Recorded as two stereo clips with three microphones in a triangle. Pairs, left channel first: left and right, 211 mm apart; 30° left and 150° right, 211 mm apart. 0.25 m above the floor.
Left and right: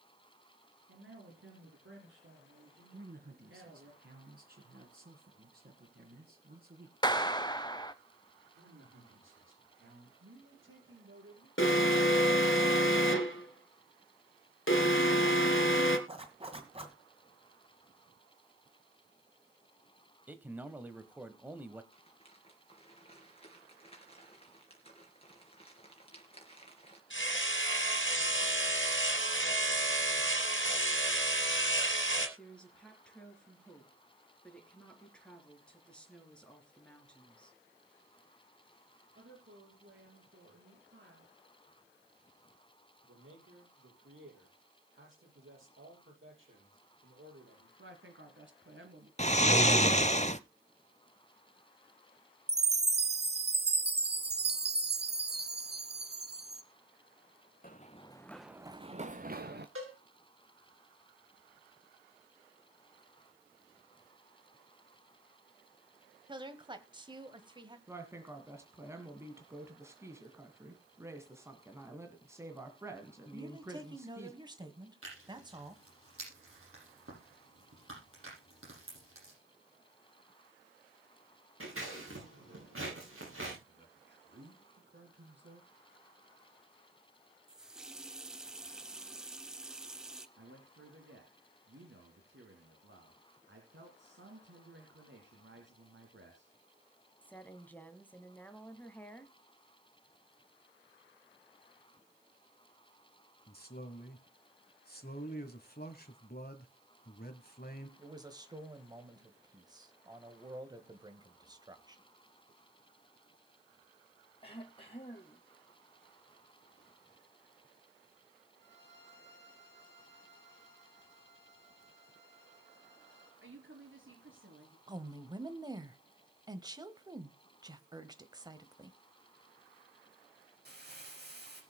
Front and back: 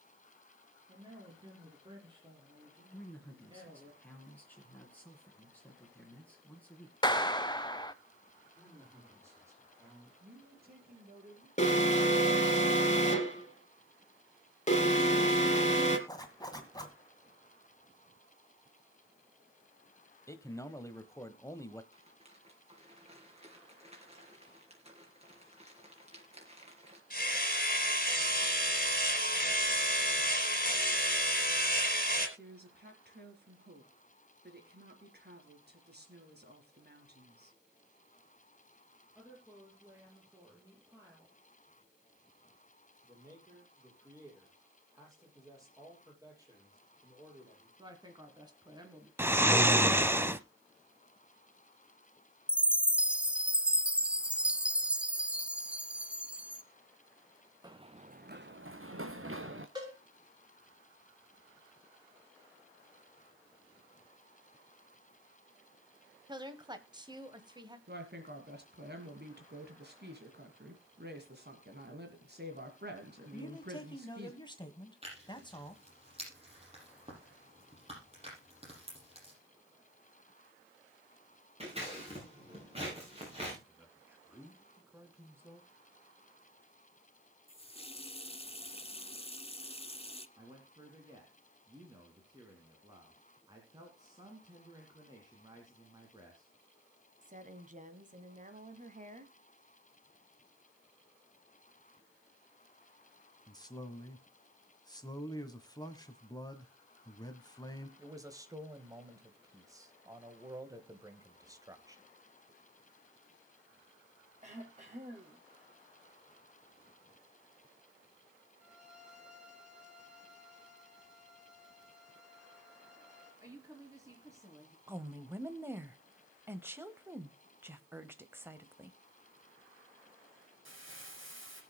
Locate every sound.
0.9 s a man speaking: 85° right, 4.5 m
2.9 s a man speaking: 50° right, 2.5 m
7.0 s a clap: 60° left, 0.8 m
8.5 s a man speaking: 70° right, 9.5 m
10.2 s a man speaking: 105° right, 7 m
11.6 s an alarm: 85° left, 2.5 m
16.1 s a zipper: 35° right, 2.5 m
20.3 s a man speaking: 20° right, 1.3 m
21.9 s a rattle: 150° left, 3.5 m
27.1 s hammering: 75° left, 4 m
32.4 s a woman speaking: 175° left, 4 m
39.1 s a woman speaking: 75° right, 6 m
43.0 s a man speaking: 75° right, 7.5 m
47.8 s a woman speaking: 80° right, 2 m
49.2 s snoring: 135° left, 0.7 m
52.5 s a chime: 65° right, 0.7 m
57.6 s running footsteps: 140° left, 1.4 m; by 59.6 s 130° right, 1.9 m
59.8 s a cowbell: 80° right, 5.5 m
66.3 s a woman speaking: 115° right, 1.6 m
67.9 s a woman speaking: 165° right, 2.5 m
73.3 s a man speaking: 30° right, 2.0 m
75.0 s tearing paper: 90° right, 7 m
81.6 s scissors: 90° right, 8.5 m
83.7 s a man speaking: 70° right, 3 m
87.5 s a running tap: 5° right, 0.7 m
90.4 s a man speaking: 80° right, 3.5 m
97.2 s a woman speaking: 170° left, 1.6 m
103.5 s a man speaking: 95° left, 1.5 m
108.0 s a man speaking: 110° right, 1.5 m
114.4 s throat clearing: 155° left, 3 m
118.6 s a violin: 65° right, 4 m
123.4 s a woman speaking: 75° right, 4.5 m
124.9 s a woman speaking: 95° right, 1.1 m
130.7 s crumpling: 130° right, 4.5 m